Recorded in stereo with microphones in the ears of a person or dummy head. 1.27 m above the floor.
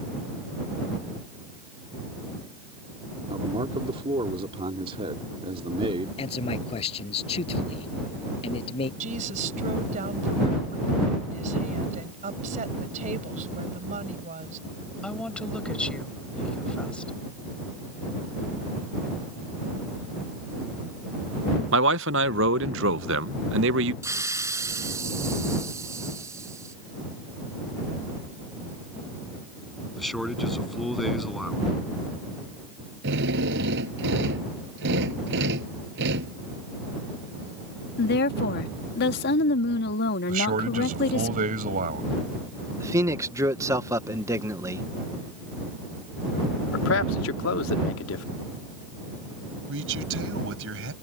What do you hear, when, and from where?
3.3 s a man speaking: 30° right (ahead or behind)
6.2 s a man speaking: 40° left (ahead or behind)
9.0 s a woman speaking: 40° right (ahead or behind)
15.0 s a woman speaking: 10° left (ahead or behind)
21.7 s a man speaking: 65° right (ahead or behind)
24.0 s a hiss: 15° right (ahead or behind)
30.0 s a man speaking: 5° left (ahead or behind)
33.0 s a drill: 65° right (ahead or behind)
38.0 s a woman speaking: 70° left (ahead or behind)
40.3 s a man speaking: 50° right (ahead or behind)
42.8 s a man speaking: 10° right (ahead or behind)
46.7 s a man speaking: 75° left (ahead or behind)
49.7 s a man speaking: 75° right (ahead or behind)